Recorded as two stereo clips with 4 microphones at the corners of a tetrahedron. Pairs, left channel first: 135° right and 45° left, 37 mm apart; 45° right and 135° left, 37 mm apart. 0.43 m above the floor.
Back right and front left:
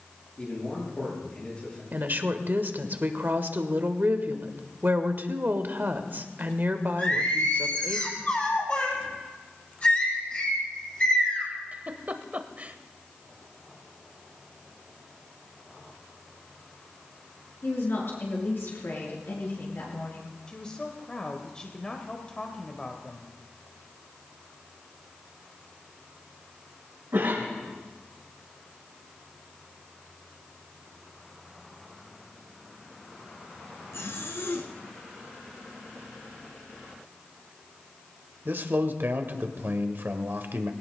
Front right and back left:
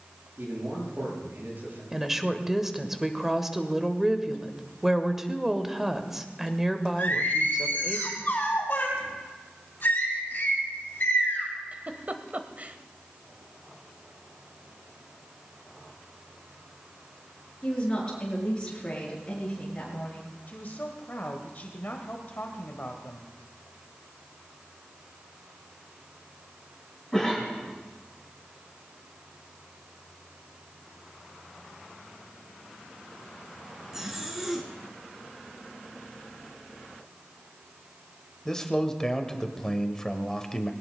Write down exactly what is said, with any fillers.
In a short distance we crossed a little rivulet, where were two old huts, and nearby were heaps of acorns. He was not in the least afraid of anything that morning. She was so proud that she could not help talking about them. This flows down to the plain from lofty mountains.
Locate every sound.
0.4 s a man speaking: 160° left, 7 m
1.9 s a woman speaking: 60° left, 1.3 m
7.0 s singing: 80° right, 4.5 m
11.7 s a giggle: 95° left, 1.0 m
17.6 s a woman speaking: 105° right, 6 m
20.5 s a woman speaking: 70° right, 1.4 m
27.1 s a cough: 40° left, 3 m
33.9 s a zipper: 140° right, 2.5 m
38.5 s a man speaking: 30° left, 1.5 m